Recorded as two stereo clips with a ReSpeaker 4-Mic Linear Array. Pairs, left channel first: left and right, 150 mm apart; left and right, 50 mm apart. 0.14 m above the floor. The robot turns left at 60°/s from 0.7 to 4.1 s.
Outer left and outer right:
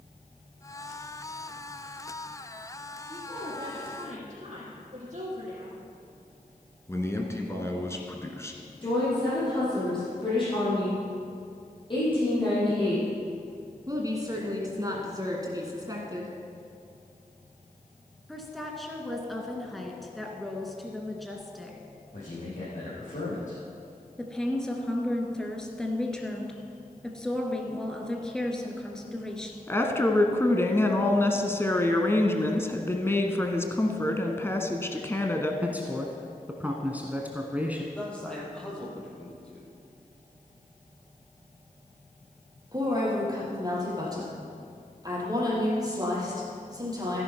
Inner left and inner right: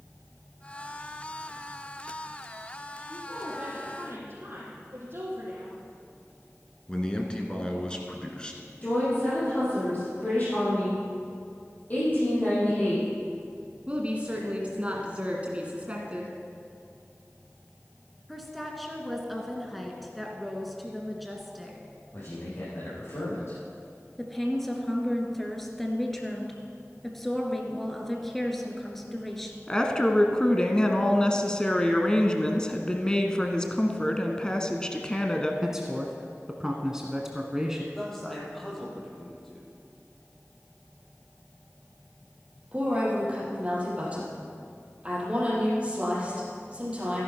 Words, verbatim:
When the empty vial was produced. Droid seven Hustlers, British Army, eighteen ninety-eight. Willoughby certainly does not deserve to be suspected. Her stature was of an height that rose to the majestic. Was even get better preferred. The pangs of hunger and thirst then returned, absorbing all other cares and consideration. After recruiting and all necessary arrangements had been made for his comfort and passage to Canada, henceforth the promptness of expropriation. Thus I am puzzled between the two. Pour over a cup of melted butter. Add one onion sliced, some thyme,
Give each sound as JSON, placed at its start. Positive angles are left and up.
{"t": 3.1, "sound": "a woman speaking", "azimuth_deg": 10, "distance_m": 4.0}
{"t": 6.9, "sound": "a man speaking", "side_deg": 20, "distance_m": 1.7}
{"t": 8.8, "sound": "a woman speaking", "side_deg": 35, "distance_m": 6.0}
{"t": 13.9, "sound": "a woman speaking", "side_deg": -25, "distance_m": 1.5}
{"t": 18.3, "sound": "a woman speaking", "side_deg": 0, "distance_m": 2.0}
{"t": 22.1, "sound": "a man speaking", "side_deg": 55, "distance_m": 6.0}
{"t": 24.2, "sound": "a woman speaking", "side_deg": 5, "distance_m": 1.8}
{"t": 29.7, "sound": "a woman speaking", "side_deg": 15, "distance_m": 1.1}
{"t": 35.6, "sound": "a man speaking", "side_deg": -10, "distance_m": 1.1}
{"t": 37.9, "sound": "a man speaking", "side_deg": 5, "distance_m": 3.5}
{"t": 42.7, "sound": "a woman speaking", "side_deg": -25, "distance_m": 4.5}